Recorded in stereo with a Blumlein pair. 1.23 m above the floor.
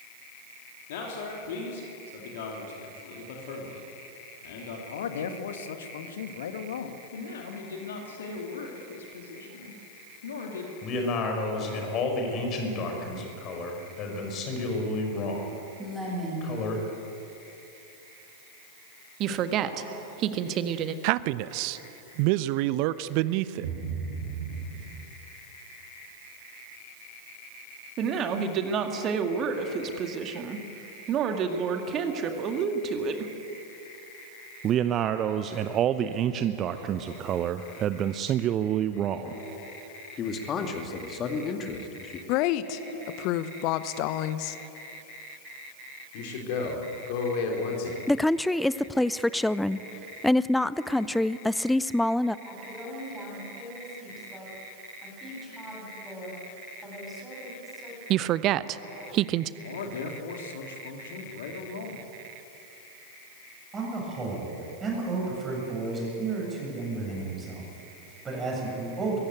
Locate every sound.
0.9 s a man speaking: 55° left, 3.5 m
4.9 s a man speaking: 60° left, 1.8 m
7.1 s a woman speaking: 65° left, 2.5 m
10.8 s a man speaking: 35° left, 5 m
15.8 s a woman speaking: 5° right, 8 m
19.2 s a woman speaking: 35° right, 1.4 m
21.0 s a man speaking: 45° right, 0.5 m
23.6 s a thud: 55° right, 4.5 m
28.0 s a woman speaking: 30° right, 2 m
34.6 s a man speaking: 30° right, 0.7 m
40.2 s a man speaking: 25° left, 2 m
42.3 s a woman speaking: 40° left, 1.0 m
46.1 s a man speaking: 50° left, 4.5 m
48.1 s a woman speaking: 5° left, 0.5 m
52.5 s a woman speaking: 5° right, 9 m
58.1 s a woman speaking: 35° right, 0.6 m
59.6 s a man speaking: 60° left, 3 m
63.7 s a man speaking: 20° right, 8 m